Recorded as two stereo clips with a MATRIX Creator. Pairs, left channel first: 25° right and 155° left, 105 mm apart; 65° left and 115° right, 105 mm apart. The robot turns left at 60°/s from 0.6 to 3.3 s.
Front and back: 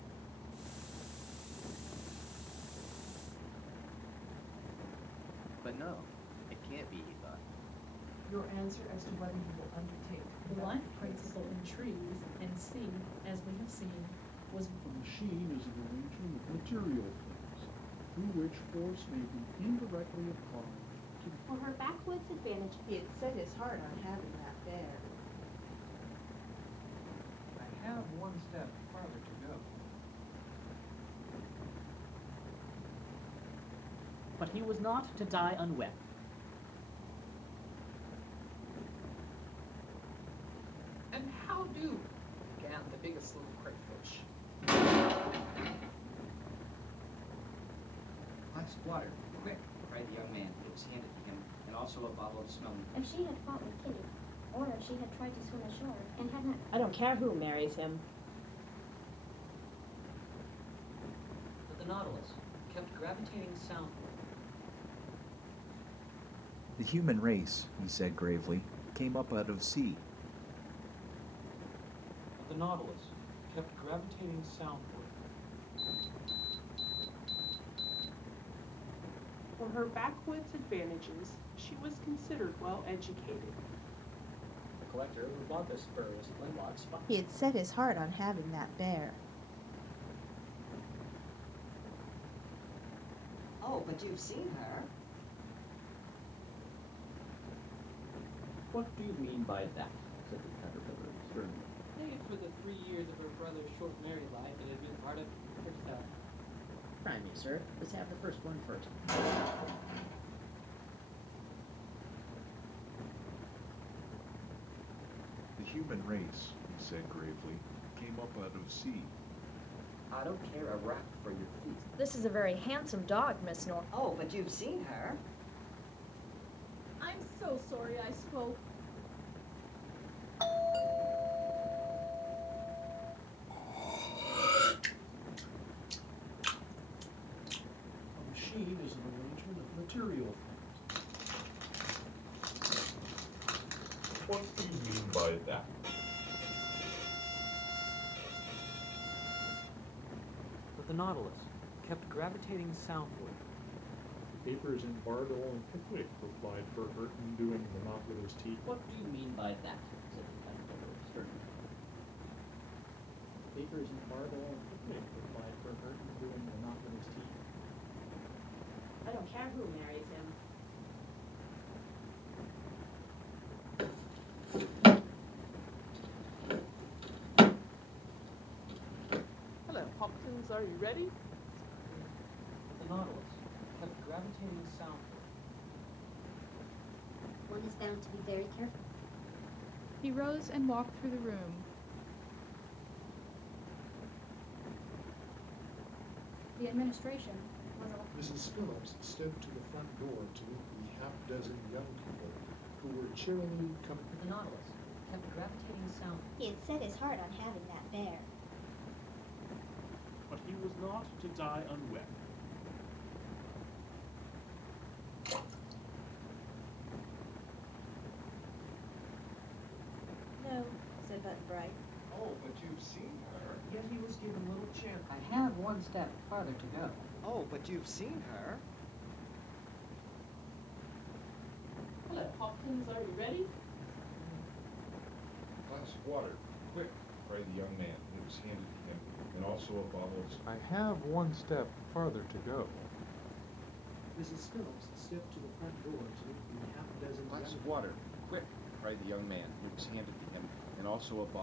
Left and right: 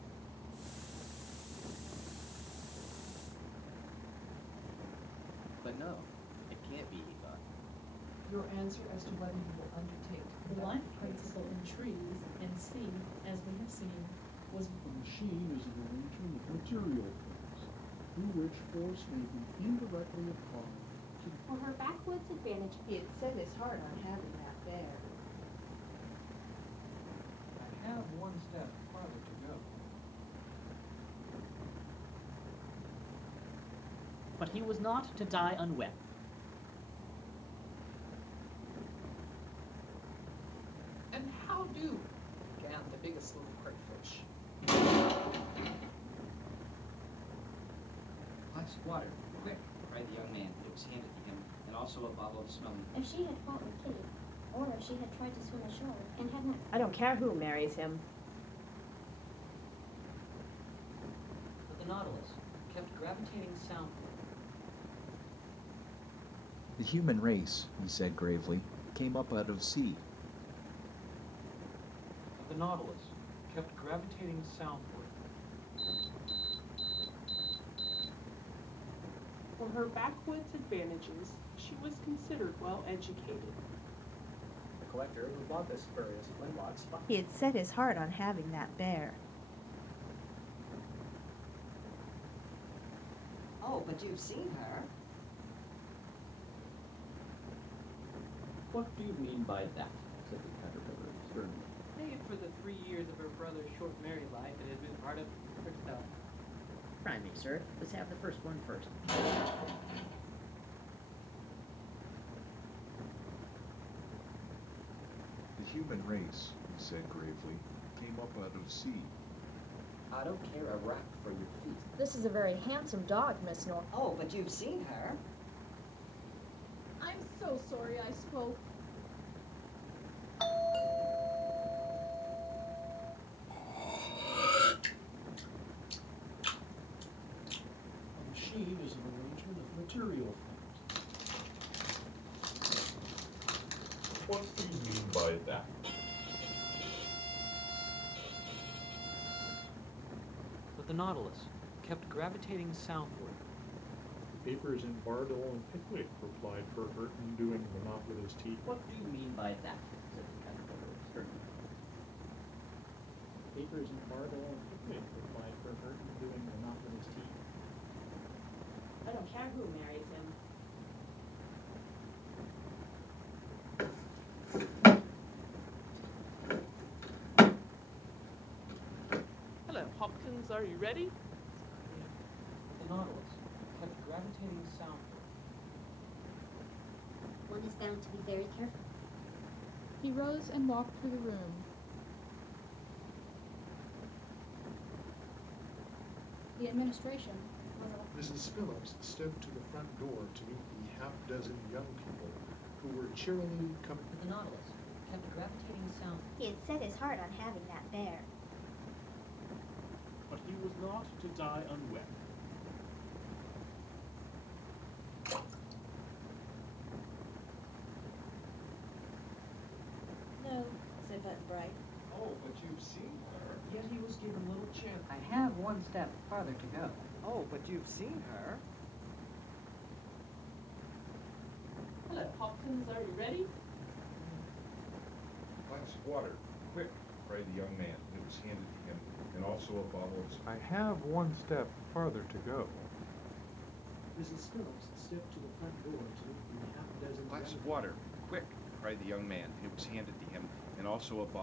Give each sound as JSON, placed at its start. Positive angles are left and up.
{"t": 5.6, "sound": "a man speaking", "azimuth_deg": 55, "distance_m": 1.0}
{"t": 8.3, "sound": "a woman speaking", "azimuth_deg": 45, "distance_m": 4.0}
{"t": 10.4, "sound": "a woman speaking", "azimuth_deg": 70, "distance_m": 3.5}
{"t": 14.8, "sound": "a man speaking", "azimuth_deg": 85, "distance_m": 1.0}
{"t": 21.5, "sound": "a woman speaking", "azimuth_deg": -165, "distance_m": 1.8}
{"t": 22.9, "sound": "a woman speaking", "azimuth_deg": 85, "distance_m": 2.0}
{"t": 27.6, "sound": "a man speaking", "azimuth_deg": 70, "distance_m": 4.5}
{"t": 34.4, "sound": "a man speaking", "azimuth_deg": 140, "distance_m": 1.0}
{"t": 41.1, "sound": "a woman speaking", "azimuth_deg": 85, "distance_m": 3.0}
{"t": 44.6, "sound": "a door slam", "azimuth_deg": 80, "distance_m": 1.5}
{"t": 48.5, "sound": "a man speaking", "azimuth_deg": 35, "distance_m": 3.5}
{"t": 52.9, "sound": "a woman speaking", "azimuth_deg": 50, "distance_m": 4.5}
{"t": 56.7, "sound": "a woman speaking", "azimuth_deg": 130, "distance_m": 1.3}
{"t": 61.7, "sound": "a man speaking", "azimuth_deg": 70, "distance_m": 5.0}
{"t": 66.8, "sound": "a man speaking", "azimuth_deg": 105, "distance_m": 0.5}
{"t": 72.4, "sound": "a man speaking", "azimuth_deg": 145, "distance_m": 2.5}
{"t": 75.8, "sound": "an alarm", "azimuth_deg": 70, "distance_m": 5.0}
{"t": 79.6, "sound": "a woman speaking", "azimuth_deg": 60, "distance_m": 2.0}
{"t": 84.8, "sound": "a man speaking", "azimuth_deg": 125, "distance_m": 3.0}
{"t": 87.1, "sound": "a woman speaking", "azimuth_deg": 125, "distance_m": 0.6}
{"t": 93.6, "sound": "a man speaking", "azimuth_deg": 30, "distance_m": 2.5}
{"t": 98.7, "sound": "a man speaking", "azimuth_deg": 35, "distance_m": 0.9}
{"t": 102.0, "sound": "a man speaking", "azimuth_deg": 140, "distance_m": 2.0}
{"t": 107.0, "sound": "a man speaking", "azimuth_deg": 140, "distance_m": 0.8}
{"t": 109.0, "sound": "a door slam", "azimuth_deg": 40, "distance_m": 4.0}
{"t": 115.6, "sound": "a man speaking", "azimuth_deg": 100, "distance_m": 1.3}
{"t": 120.1, "sound": "a man speaking", "azimuth_deg": 85, "distance_m": 3.0}
{"t": 122.0, "sound": "a woman speaking", "azimuth_deg": -105, "distance_m": 0.7}
{"t": 123.9, "sound": "a man speaking", "azimuth_deg": 80, "distance_m": 2.5}
{"t": 127.0, "sound": "a woman speaking", "azimuth_deg": 100, "distance_m": 1.2}
{"t": 130.4, "sound": "a doorbell", "azimuth_deg": 140, "distance_m": 1.5}
{"t": 133.5, "sound": "cutlery clinking", "azimuth_deg": 30, "distance_m": 1.9}
{"t": 134.8, "sound": "dripping", "azimuth_deg": 65, "distance_m": 1.8}
{"t": 138.2, "sound": "a man speaking", "azimuth_deg": 45, "distance_m": 4.0}
{"t": 140.9, "sound": "tearing paper", "azimuth_deg": 90, "distance_m": 2.0}
{"t": 144.3, "sound": "a man speaking", "azimuth_deg": 100, "distance_m": 3.5}
{"t": 145.8, "sound": "a violin", "azimuth_deg": -140, "distance_m": 1.3}
{"t": 150.8, "sound": "a man speaking", "azimuth_deg": -10, "distance_m": 0.6}
{"t": 154.3, "sound": "a man speaking", "azimuth_deg": 20, "distance_m": 0.9}
{"t": 158.7, "sound": "a man speaking", "azimuth_deg": 140, "distance_m": 1.9}
{"t": 163.4, "sound": "a man speaking", "azimuth_deg": 30, "distance_m": 1.0}
{"t": 169.1, "sound": "a woman speaking", "azimuth_deg": 65, "distance_m": 2.5}
{"t": 173.8, "sound": "a drawer", "azimuth_deg": 130, "distance_m": 1.7}
{"t": 179.7, "sound": "a woman speaking", "azimuth_deg": -30, "distance_m": 0.6}
{"t": 182.7, "sound": "a man speaking", "azimuth_deg": -150, "distance_m": 1.7}
{"t": 187.5, "sound": "a woman speaking", "azimuth_deg": 30, "distance_m": 3.5}
{"t": 190.0, "sound": "a woman speaking", "azimuth_deg": 75, "distance_m": 0.5}
{"t": 196.6, "sound": "a woman speaking", "azimuth_deg": 90, "distance_m": 1.7}
{"t": 198.1, "sound": "a man speaking", "azimuth_deg": 150, "distance_m": 3.0}
{"t": 204.1, "sound": "a man speaking", "azimuth_deg": 35, "distance_m": 2.5}
{"t": 206.4, "sound": "a woman speaking", "azimuth_deg": 140, "distance_m": 1.9}
{"t": 210.3, "sound": "a man speaking", "azimuth_deg": 70, "distance_m": 1.5}
{"t": 215.2, "sound": "a splash", "azimuth_deg": -175, "distance_m": 1.6}
{"t": 220.4, "sound": "a woman speaking", "azimuth_deg": 90, "distance_m": 2.5}
{"t": 222.1, "sound": "a man speaking", "azimuth_deg": 60, "distance_m": 5.0}
{"t": 223.7, "sound": "a woman speaking", "azimuth_deg": 40, "distance_m": 2.5}
{"t": 225.1, "sound": "a man speaking", "azimuth_deg": 180, "distance_m": 2.5}
{"t": 227.2, "sound": "a man speaking", "azimuth_deg": -120, "distance_m": 0.6}
{"t": 232.1, "sound": "a woman speaking", "azimuth_deg": 30, "distance_m": 2.0}
{"t": 235.7, "sound": "a man speaking", "azimuth_deg": 130, "distance_m": 2.5}
{"t": 240.5, "sound": "a man speaking", "azimuth_deg": 10, "distance_m": 0.6}
{"t": 244.2, "sound": "a man speaking", "azimuth_deg": 70, "distance_m": 1.9}
{"t": 247.3, "sound": "a man speaking", "azimuth_deg": 165, "distance_m": 1.0}